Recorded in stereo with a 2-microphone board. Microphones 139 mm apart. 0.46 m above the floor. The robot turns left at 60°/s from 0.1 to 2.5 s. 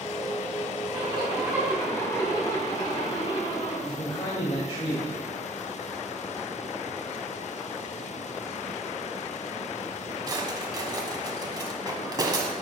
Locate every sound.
0.9 s a zipper: 130° right, 3 m; by 3.8 s 135° left, 3 m
3.9 s a man speaking: 45° left (ahead or behind), 1.8 m
10.3 s a drawer: 30° right (ahead or behind), 1.0 m